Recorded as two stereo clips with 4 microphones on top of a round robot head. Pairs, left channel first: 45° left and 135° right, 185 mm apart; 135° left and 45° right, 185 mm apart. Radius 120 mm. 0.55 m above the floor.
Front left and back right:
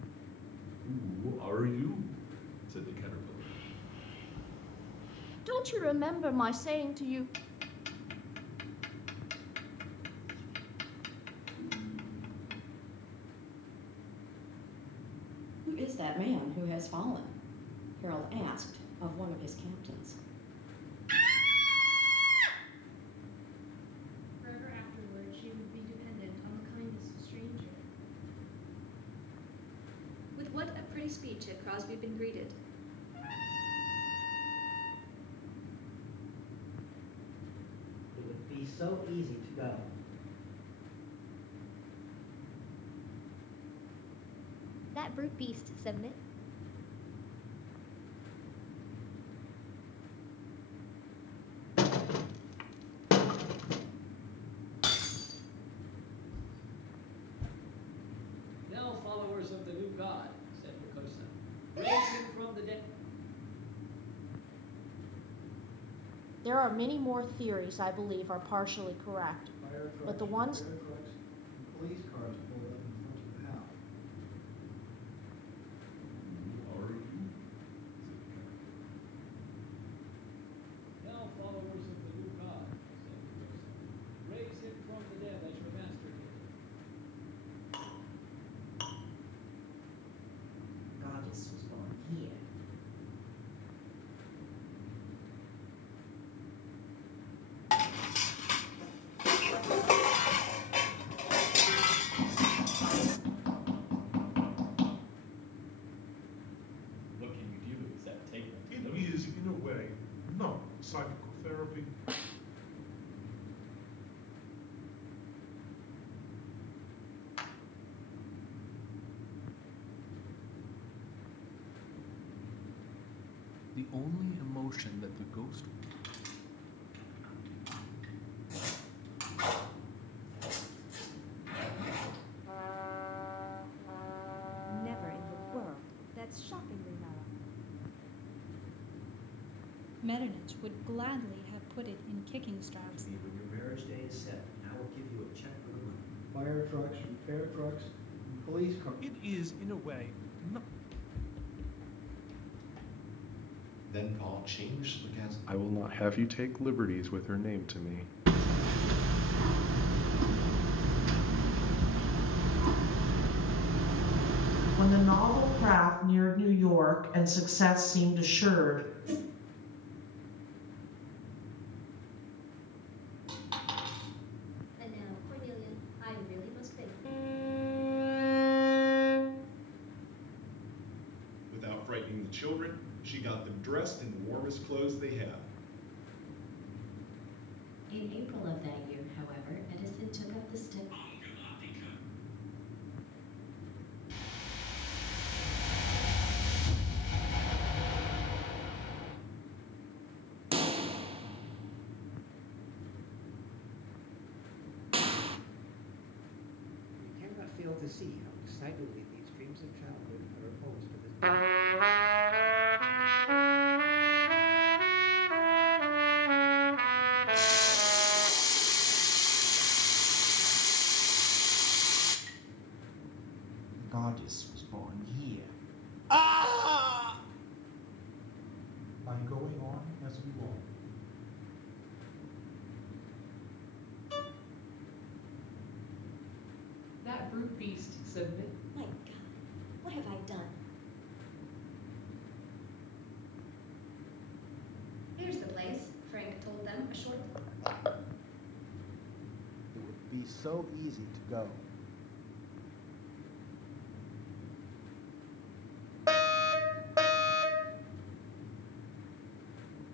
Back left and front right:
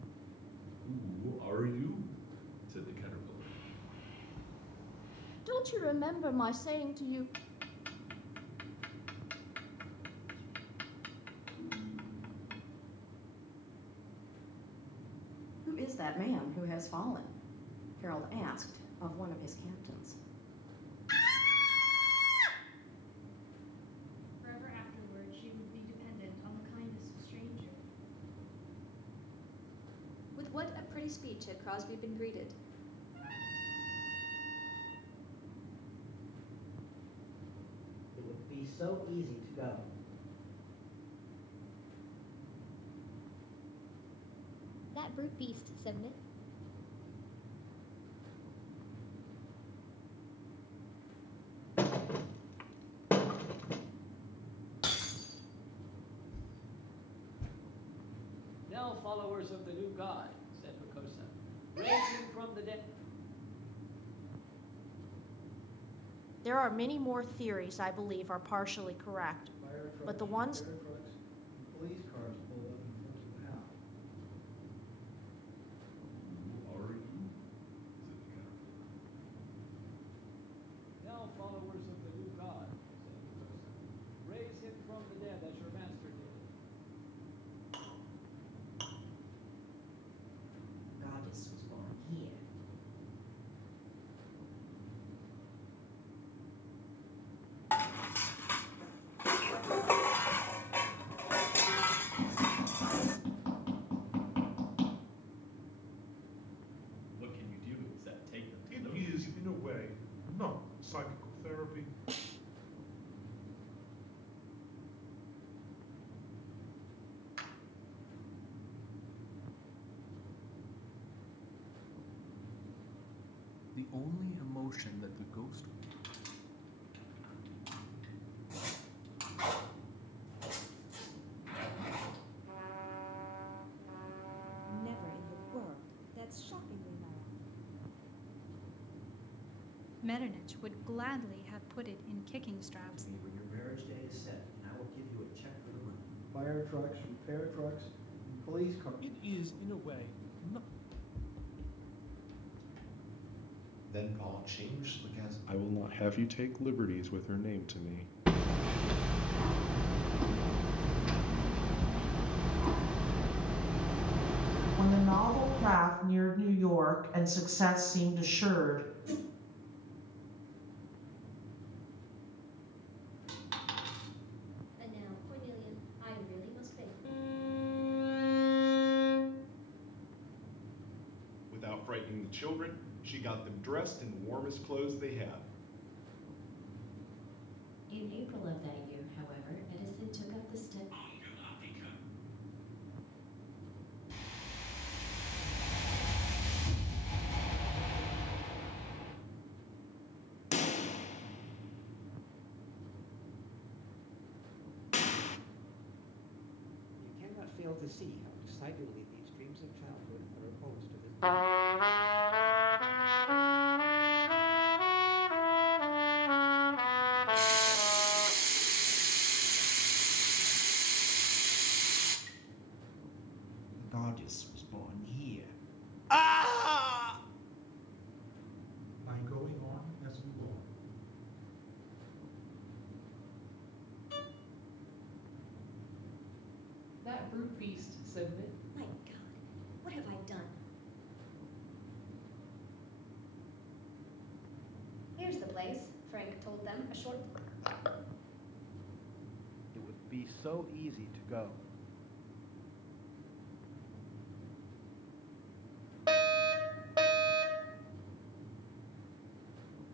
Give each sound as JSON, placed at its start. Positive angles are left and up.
{"t": 0.8, "sound": "a man speaking", "azimuth_deg": -70, "distance_m": 2.5}
{"t": 3.4, "sound": "a bird", "azimuth_deg": 55, "distance_m": 3.5}
{"t": 5.5, "sound": "a woman speaking", "azimuth_deg": 140, "distance_m": 0.6}
{"t": 7.3, "sound": "ticking", "azimuth_deg": 55, "distance_m": 1.0}
{"t": 11.6, "sound": "a ringtone", "azimuth_deg": 60, "distance_m": 4.0}
{"t": 15.7, "sound": "a woman speaking", "azimuth_deg": -160, "distance_m": 1.3}
{"t": 21.1, "sound": "a scream", "azimuth_deg": -160, "distance_m": 1.0}
{"t": 24.4, "sound": "a woman speaking", "azimuth_deg": -95, "distance_m": 4.0}
{"t": 30.4, "sound": "a woman speaking", "azimuth_deg": -160, "distance_m": 1.4}
{"t": 33.1, "sound": "a trumpet", "azimuth_deg": 0, "distance_m": 1.9}
{"t": 38.2, "sound": "a man speaking", "azimuth_deg": 60, "distance_m": 2.5}
{"t": 44.9, "sound": "a woman speaking", "azimuth_deg": 125, "distance_m": 0.7}
{"t": 51.8, "sound": "a thud", "azimuth_deg": 50, "distance_m": 0.7}
{"t": 54.8, "sound": "breaking glass", "azimuth_deg": 65, "distance_m": 1.9}
{"t": 56.3, "sound": "a whoosh", "azimuth_deg": 165, "distance_m": 1.2}
{"t": 58.6, "sound": "a man speaking", "azimuth_deg": -130, "distance_m": 1.7}
{"t": 61.8, "sound": "a gasp", "azimuth_deg": -80, "distance_m": 3.0}
{"t": 66.5, "sound": "a woman speaking", "azimuth_deg": -135, "distance_m": 0.7}
{"t": 69.6, "sound": "a man speaking", "azimuth_deg": 55, "distance_m": 3.0}
{"t": 76.1, "sound": "a man speaking", "azimuth_deg": 40, "distance_m": 3.5}
{"t": 81.0, "sound": "a man speaking", "azimuth_deg": -120, "distance_m": 1.1}
{"t": 87.7, "sound": "a clink", "azimuth_deg": 5, "distance_m": 1.7}
{"t": 90.9, "sound": "a man speaking", "azimuth_deg": -100, "distance_m": 1.9}
{"t": 97.7, "sound": "dishes clattering", "azimuth_deg": 60, "distance_m": 0.5}
{"t": 102.2, "sound": "tapping", "azimuth_deg": 55, "distance_m": 5.5}
{"t": 107.2, "sound": "a man speaking", "azimuth_deg": -80, "distance_m": 3.0}
{"t": 108.7, "sound": "a man speaking", "azimuth_deg": 35, "distance_m": 2.5}
{"t": 112.1, "sound": "a snare drum", "azimuth_deg": -55, "distance_m": 0.6}
{"t": 117.4, "sound": "a clap", "azimuth_deg": -15, "distance_m": 1.8}
{"t": 123.8, "sound": "a man speaking", "azimuth_deg": 85, "distance_m": 0.9}
{"t": 125.8, "sound": "crushing", "azimuth_deg": -110, "distance_m": 2.5}
{"t": 128.5, "sound": "a zipper", "azimuth_deg": 35, "distance_m": 5.0}
{"t": 132.4, "sound": "a trumpet", "azimuth_deg": -10, "distance_m": 1.2}
{"t": 134.7, "sound": "a woman speaking", "azimuth_deg": -55, "distance_m": 0.7}
{"t": 140.0, "sound": "a woman speaking", "azimuth_deg": -130, "distance_m": 0.7}
{"t": 142.8, "sound": "a man speaking", "azimuth_deg": 30, "distance_m": 5.5}
{"t": 146.3, "sound": "a man speaking", "azimuth_deg": -120, "distance_m": 1.6}
{"t": 149.0, "sound": "a man speaking", "azimuth_deg": 140, "distance_m": 0.6}
{"t": 150.7, "sound": "running footsteps", "azimuth_deg": 100, "distance_m": 0.6}
{"t": 153.9, "sound": "a man speaking", "azimuth_deg": 25, "distance_m": 3.0}
{"t": 155.5, "sound": "a man speaking", "azimuth_deg": 125, "distance_m": 0.7}
{"t": 158.3, "sound": "hammering", "azimuth_deg": -130, "distance_m": 0.5}
{"t": 164.8, "sound": "a woman speaking", "azimuth_deg": 30, "distance_m": 4.0}
{"t": 169.1, "sound": "a whoosh", "azimuth_deg": -85, "distance_m": 2.0}
{"t": 173.3, "sound": "a dropped coin", "azimuth_deg": -65, "distance_m": 1.7}
{"t": 174.8, "sound": "a woman speaking", "azimuth_deg": 10, "distance_m": 4.0}
{"t": 177.1, "sound": "a violin", "azimuth_deg": 100, "distance_m": 0.7}
{"t": 181.5, "sound": "a man speaking", "azimuth_deg": -130, "distance_m": 1.8}
{"t": 187.9, "sound": "a woman speaking", "azimuth_deg": 60, "distance_m": 4.5}
{"t": 190.9, "sound": "whispering", "azimuth_deg": 35, "distance_m": 5.5}
{"t": 194.1, "sound": "a whoosh", "azimuth_deg": 60, "distance_m": 4.0}
{"t": 200.5, "sound": "a pop", "azimuth_deg": 175, "distance_m": 0.6}
{"t": 207.0, "sound": "a man speaking", "azimuth_deg": -100, "distance_m": 1.5}
{"t": 211.2, "sound": "a trumpet", "azimuth_deg": -160, "distance_m": 0.6}
{"t": 217.3, "sound": "a running tap", "azimuth_deg": -20, "distance_m": 1.1}
{"t": 222.3, "sound": "tapping", "azimuth_deg": -50, "distance_m": 1.8}
{"t": 223.8, "sound": "a man speaking", "azimuth_deg": 170, "distance_m": 1.4}
{"t": 226.1, "sound": "a scream", "azimuth_deg": -145, "distance_m": 0.6}
{"t": 229.1, "sound": "a man speaking", "azimuth_deg": -65, "distance_m": 3.0}
{"t": 234.1, "sound": "a violin", "azimuth_deg": 105, "distance_m": 1.2}
{"t": 237.0, "sound": "a woman speaking", "azimuth_deg": 25, "distance_m": 3.0}
{"t": 238.7, "sound": "a woman speaking", "azimuth_deg": -80, "distance_m": 2.0}
{"t": 245.2, "sound": "a woman speaking", "azimuth_deg": -120, "distance_m": 3.0}
{"t": 247.3, "sound": "crushing", "azimuth_deg": 115, "distance_m": 1.0}
{"t": 249.7, "sound": "a man speaking", "azimuth_deg": -110, "distance_m": 0.6}
{"t": 256.1, "sound": "a fire alarm", "azimuth_deg": -80, "distance_m": 1.7}